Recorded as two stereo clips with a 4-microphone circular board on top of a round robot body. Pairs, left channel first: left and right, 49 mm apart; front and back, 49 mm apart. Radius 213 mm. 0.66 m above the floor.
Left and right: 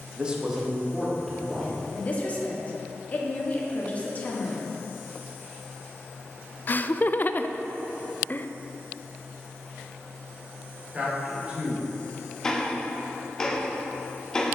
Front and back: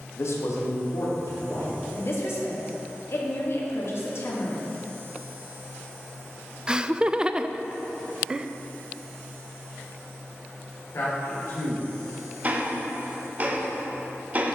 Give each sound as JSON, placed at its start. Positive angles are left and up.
{"t": 0.1, "sound": "a man speaking", "azimuth_deg": -20, "distance_m": 1.0}
{"t": 1.9, "sound": "a woman speaking", "azimuth_deg": 30, "distance_m": 1.6}
{"t": 6.7, "sound": "laughter", "azimuth_deg": 115, "distance_m": 0.5}
{"t": 10.9, "sound": "a man speaking", "azimuth_deg": -30, "distance_m": 2.5}
{"t": 12.4, "sound": "ticking", "azimuth_deg": 160, "distance_m": 1.0}